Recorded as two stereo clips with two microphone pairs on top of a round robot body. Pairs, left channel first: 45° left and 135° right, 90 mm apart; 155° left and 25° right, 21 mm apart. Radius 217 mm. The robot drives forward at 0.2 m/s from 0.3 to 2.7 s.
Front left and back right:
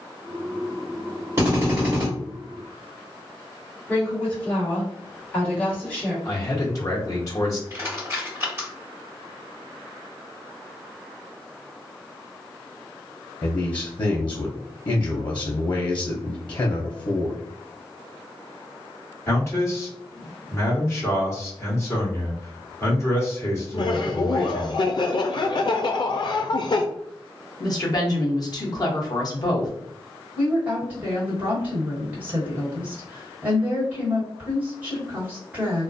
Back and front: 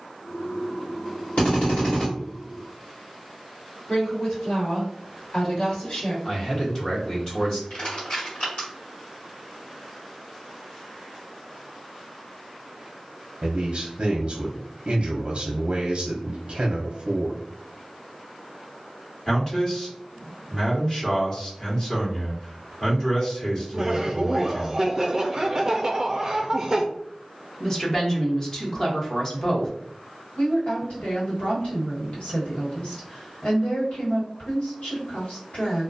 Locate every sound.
1.4 s a drill: 160° left, 1.3 m; by 2.1 s 165° left, 1.4 m
3.9 s a woman speaking: 120° left, 1.4 m
6.2 s a man speaking: 90° left, 1.0 m
7.7 s crushing: 160° left, 1.6 m
13.4 s a man speaking: 10° left, 0.6 m
19.3 s a man speaking: 100° left, 1.3 m
23.7 s laughter: 35° left, 0.5 m
27.6 s a woman speaking: 90° left, 1.0 m
30.4 s a woman speaking: 150° left, 1.5 m